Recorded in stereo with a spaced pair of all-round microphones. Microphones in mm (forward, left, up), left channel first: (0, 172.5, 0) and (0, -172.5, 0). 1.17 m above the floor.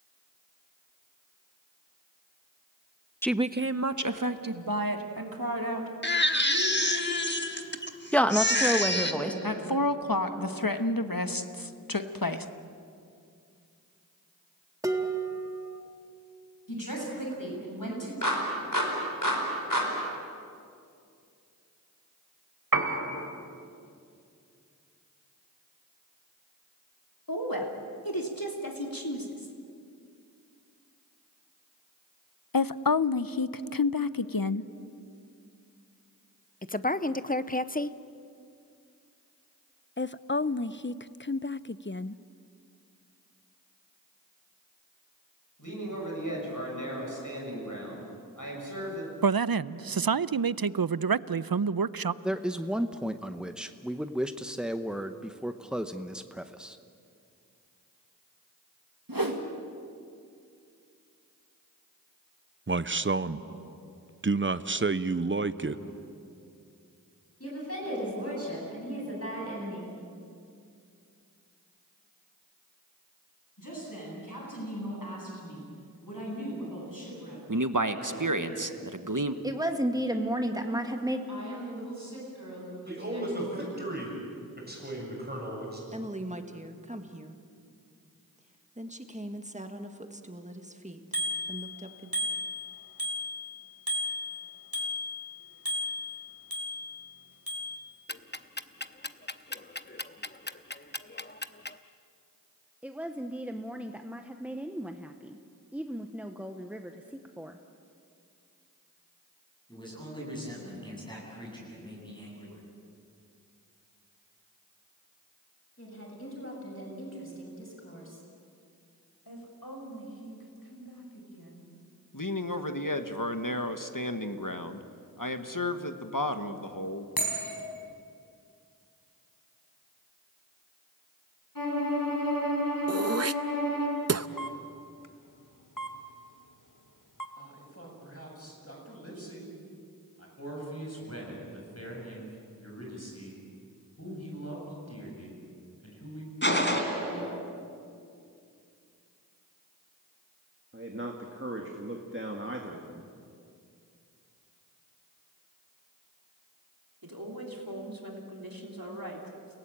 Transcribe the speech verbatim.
She became much affected by it and cried out, "Yeah, not to throw away her voice." At four o'clock, the threatened arrests took place. He dressed quickly and went to... Oh well, it is just as he chooses. If only he could come back again. It's a bargain, declared Patsy. If only he could come back again. Leaning over the edge of our narrow standing ground, I observe that... For that end, society may take over directly from the workshop. There is one point on which we would wish to say a word before closing this preface. My son, do not say you like it. You've offended his lordship, and he is a bad enemy. Just then, Captain Nemo asked me what I knew about the shipwreck. We knew by experience that a gleam... It was indeed a morning that might have made... I am a little sick girl. The goal is a victory, exclaimed the colonel. Emily, my dear, come here. Then she came and sat on a footstool at his feet and looked up at... It was indeed a morning that might have made anyone happy, even with no Golden River to seek for. It was only resentment against that creature that made me angry. It had interrupted an interesting discourse. If only he could come back again. Leaning over the edge of our narrow standing ground, I observed at the bottom of the hole... I had not the courage to look down either of them. It always forms when the conditions are right.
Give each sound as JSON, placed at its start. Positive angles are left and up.
{"t": 3.2, "sound": "a woman speaking", "side_deg": 5, "distance_m": 0.6}
{"t": 6.0, "sound": "a baby crying", "side_deg": 30, "distance_m": 1.1}
{"t": 8.1, "sound": "a woman speaking", "side_deg": 5, "distance_m": 1.3}
{"t": 9.4, "sound": "a woman speaking", "side_deg": 75, "distance_m": 1.2}
{"t": 14.8, "sound": "dishes clattering", "side_deg": -10, "distance_m": 1.6}
{"t": 16.7, "sound": "a woman speaking", "side_deg": 65, "distance_m": 7.5}
{"t": 18.2, "sound": "a clap", "side_deg": 65, "distance_m": 4.5}
{"t": 22.7, "sound": "a piano", "side_deg": -80, "distance_m": 2.5}
{"t": 27.3, "sound": "a woman speaking", "side_deg": 75, "distance_m": 3.5}
{"t": 32.5, "sound": "a woman speaking", "side_deg": 70, "distance_m": 0.6}
{"t": 36.6, "sound": "a woman speaking", "side_deg": 25, "distance_m": 0.6}
{"t": 40.0, "sound": "a woman speaking", "side_deg": 35, "distance_m": 0.5}
{"t": 45.6, "sound": "a man speaking", "side_deg": 60, "distance_m": 7.5}
{"t": 49.2, "sound": "a man speaking", "side_deg": -80, "distance_m": 0.5}
{"t": 52.2, "sound": "a man speaking", "side_deg": 0, "distance_m": 0.7}
{"t": 59.1, "sound": "a whoosh", "side_deg": -70, "distance_m": 1.8}
{"t": 62.7, "sound": "a man speaking", "side_deg": -35, "distance_m": 0.5}
{"t": 67.4, "sound": "a woman speaking", "side_deg": 40, "distance_m": 10.0}
{"t": 73.6, "sound": "a woman speaking", "side_deg": 65, "distance_m": 10.0}
{"t": 77.5, "sound": "a man speaking", "side_deg": -60, "distance_m": 1.3}
{"t": 79.4, "sound": "a woman speaking", "side_deg": -10, "distance_m": 2.0}
{"t": 81.3, "sound": "a woman speaking", "side_deg": 50, "distance_m": 9.5}
{"t": 82.8, "sound": "a man speaking", "side_deg": -25, "distance_m": 7.0}
{"t": 85.9, "sound": "a woman speaking", "side_deg": -20, "distance_m": 1.7}
{"t": 91.1, "sound": "a bicycle bell", "side_deg": -85, "distance_m": 4.0}
{"t": 98.1, "sound": "ticking", "side_deg": 30, "distance_m": 0.7}
{"t": 102.8, "sound": "a woman speaking", "side_deg": -5, "distance_m": 0.9}
{"t": 109.7, "sound": "a man speaking", "side_deg": 15, "distance_m": 9.5}
{"t": 115.8, "sound": "a woman speaking", "side_deg": 35, "distance_m": 7.0}
{"t": 119.2, "sound": "a woman speaking", "side_deg": 90, "distance_m": 5.5}
{"t": 122.1, "sound": "a man speaking", "side_deg": 65, "distance_m": 1.4}
{"t": 127.2, "sound": "a bell", "side_deg": 80, "distance_m": 4.5}
{"t": 131.6, "sound": "a violin", "side_deg": 75, "distance_m": 5.5}
{"t": 132.9, "sound": "throat clearing", "side_deg": -45, "distance_m": 0.5}
{"t": 134.4, "sound": "a camera shutter", "side_deg": 60, "distance_m": 1.3}
{"t": 137.4, "sound": "a man speaking", "side_deg": 40, "distance_m": 7.5}
{"t": 140.4, "sound": "a man speaking", "side_deg": 45, "distance_m": 7.5}
{"t": 146.4, "sound": "a gunshot", "side_deg": 30, "distance_m": 3.0}
{"t": 150.7, "sound": "a man speaking", "side_deg": -35, "distance_m": 1.8}
{"t": 157.0, "sound": "a woman speaking", "side_deg": -80, "distance_m": 3.5}